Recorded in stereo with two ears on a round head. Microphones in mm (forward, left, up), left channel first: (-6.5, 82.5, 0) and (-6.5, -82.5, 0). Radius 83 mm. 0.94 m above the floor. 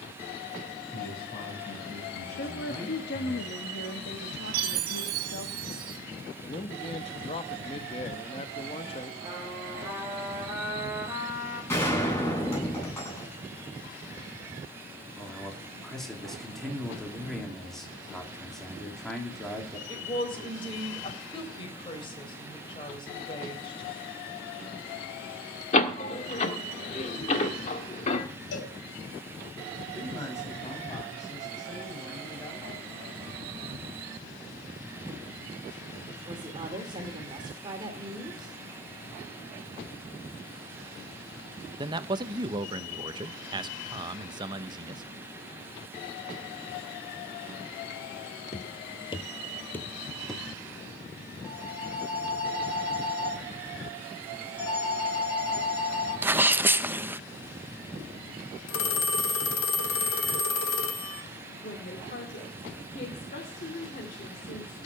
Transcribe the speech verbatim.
I think generally when you're they were talking about music itself. The wind began to drop at midday, and after lunch I Oh, Chris, if this continual delirium is not Prince Andrew trying to drive the... It was indeed a filthy process in which I was engaged. Then that wasn't you over in the orchard? Asked Tom in some uneasiness.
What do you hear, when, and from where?
0.9 s a man speaking: 25° left (ahead or behind), 6 m; by 3.4 s 35° left (ahead or behind), 7 m
2.4 s a woman speaking: 60° left (ahead or behind), 1.5 m
4.5 s a chime: 50° right (ahead or behind), 1.7 m
6.4 s a man speaking: 30° left (ahead or behind), 1.0 m
9.2 s a trumpet: 15° right (ahead or behind), 7 m
11.7 s a gunshot: 15° left (ahead or behind), 10 m
15.2 s a man speaking: centre (ahead or behind), 2.5 m
19.9 s a woman speaking: 30° left (ahead or behind), 4 m
25.7 s a door slam: 40° left (ahead or behind), 1.7 m
28.5 s a cowbell: 65° left (ahead or behind), 2.5 m
29.9 s a man speaking: 15° left (ahead or behind), 6.5 m
36.3 s a woman speaking: 25° right (ahead or behind), 2.5 m
41.8 s a man speaking: 25° right (ahead or behind), 0.8 m
48.5 s footsteps: 35° left (ahead or behind), 1.2 m; by 50.5 s centre (ahead or behind), 2.5 m
51.4 s a phone ringing: 5° right (ahead or behind), 9.5 m
56.2 s a sneeze: 10° right (ahead or behind), 0.6 m
58.7 s a phone ringing: 80° left, 1.7 m
61.6 s a woman speaking: 45° left (ahead or behind), 3 m